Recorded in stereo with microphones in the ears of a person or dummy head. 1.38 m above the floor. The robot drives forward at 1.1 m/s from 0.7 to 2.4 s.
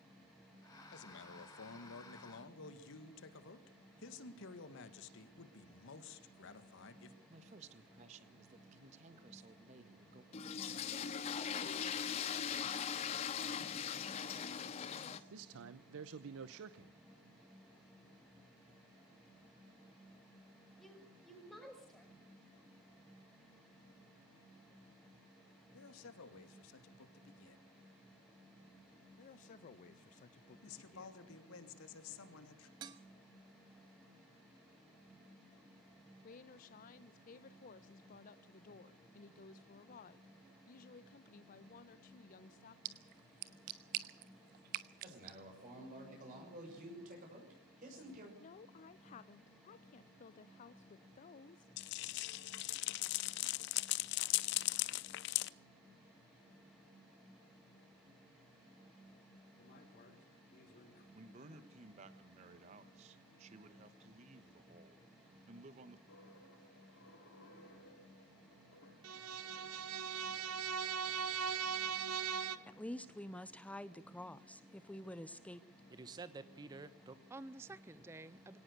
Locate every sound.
0.9 s a man speaking: 60° left (ahead or behind), 2 m; by 7.2 s 65° left (ahead or behind), 2 m
7.3 s a woman speaking: 40° right (ahead or behind), 1.7 m
10.3 s a toilet flushing: 35° left (ahead or behind), 1.3 m
15.3 s a man speaking: 75° right (ahead or behind), 0.8 m
20.8 s a woman speaking: centre (ahead or behind), 5.5 m
25.7 s a man speaking: 80° left, 2.5 m
29.2 s a man speaking: 40° left (ahead or behind), 0.8 m
30.6 s a woman speaking: 80° left, 3 m
32.8 s dishes clattering: 20° right (ahead or behind), 0.5 m
36.2 s a woman speaking: 45° left (ahead or behind), 1.0 m
42.9 s a splash: 35° right (ahead or behind), 0.6 m
45.0 s a man speaking: 45° right (ahead or behind), 6.5 m
48.4 s a woman speaking: 40° left (ahead or behind), 0.8 m
51.8 s frying: 60° left (ahead or behind), 0.6 m
59.6 s a man speaking: 50° left (ahead or behind), 5 m
61.1 s a man speaking: 35° right (ahead or behind), 1.4 m
66.1 s a dropped coin: 80° left, 7 m
69.0 s a violin: 85° right, 1.6 m
72.7 s a woman speaking: 5° left (ahead or behind), 0.8 m
75.9 s a man speaking: 25° right (ahead or behind), 1.2 m
77.3 s a woman speaking: 10° right (ahead or behind), 0.7 m